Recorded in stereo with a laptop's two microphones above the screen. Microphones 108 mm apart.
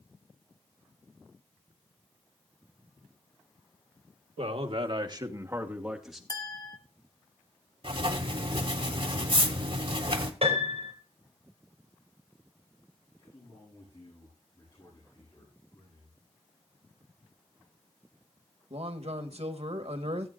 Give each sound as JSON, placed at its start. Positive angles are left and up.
{"t": 4.4, "sound": "a man speaking", "side_deg": -70, "distance_m": 1.3}
{"t": 6.3, "sound": "a clink", "side_deg": 35, "distance_m": 0.8}
{"t": 7.8, "sound": "writing", "side_deg": -55, "distance_m": 1.2}
{"t": 10.4, "sound": "a piano", "side_deg": -70, "distance_m": 3.0}
{"t": 13.2, "sound": "a man speaking", "side_deg": 55, "distance_m": 8.0}
{"t": 18.7, "sound": "a man speaking", "side_deg": -70, "distance_m": 1.2}